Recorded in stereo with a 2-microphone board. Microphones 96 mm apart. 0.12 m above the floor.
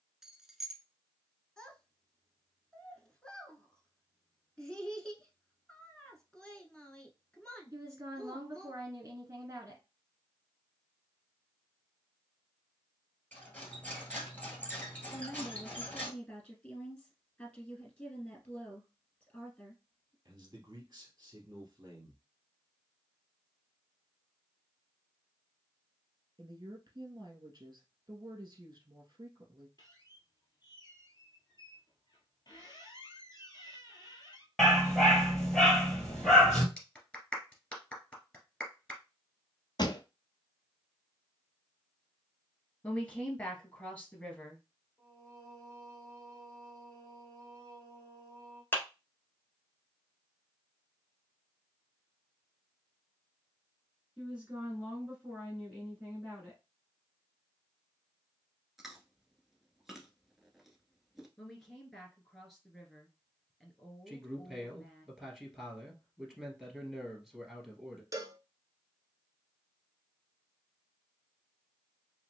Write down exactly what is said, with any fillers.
Oh, that's great, Molly. Come on. He was gone long before I knew anything about it. Remember what you told me about your feelings after you had given that blow to Arthur. As the Greeks signal flame. In the European languages, the word is used more frequently. When we came back across the river, he was gone long before I knew anything about it. When we came back across the river, an old, she grew old pale, man a patchy pallor, which meant that her nerves were out of order.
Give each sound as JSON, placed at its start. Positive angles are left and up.
{"t": 0.2, "sound": "keys jangling", "side_deg": -5, "distance_m": 0.8}
{"t": 1.6, "sound": "a child speaking", "side_deg": 10, "distance_m": 0.7}
{"t": 7.7, "sound": "a woman speaking", "side_deg": -30, "distance_m": 1.8}
{"t": 13.3, "sound": "cutlery clinking", "side_deg": 15, "distance_m": 1.3}
{"t": 15.1, "sound": "a woman speaking", "side_deg": 20, "distance_m": 2.0}
{"t": 20.2, "sound": "a man speaking", "side_deg": -40, "distance_m": 2.0}
{"t": 26.4, "sound": "a woman speaking", "side_deg": -45, "distance_m": 1.9}
{"t": 29.8, "sound": "a squeak", "side_deg": 50, "distance_m": 1.3}
{"t": 34.6, "sound": "a dog barking", "side_deg": 5, "distance_m": 1.3}
{"t": 36.8, "sound": "a clap", "side_deg": 15, "distance_m": 1.7}
{"t": 39.8, "sound": "a pop", "side_deg": 50, "distance_m": 0.7}
{"t": 42.8, "sound": "a woman speaking", "side_deg": 15, "distance_m": 1.7}
{"t": 45.0, "sound": "singing", "side_deg": -40, "distance_m": 2.0}
{"t": 48.7, "sound": "a clap", "side_deg": 20, "distance_m": 0.9}
{"t": 54.2, "sound": "a woman speaking", "side_deg": -10, "distance_m": 1.5}
{"t": 58.8, "sound": "chewing", "side_deg": -5, "distance_m": 0.9}
{"t": 61.4, "sound": "a woman speaking", "side_deg": 10, "distance_m": 2.0}
{"t": 64.1, "sound": "a man speaking", "side_deg": -5, "distance_m": 2.0}
{"t": 68.1, "sound": "a cowbell", "side_deg": -40, "distance_m": 0.6}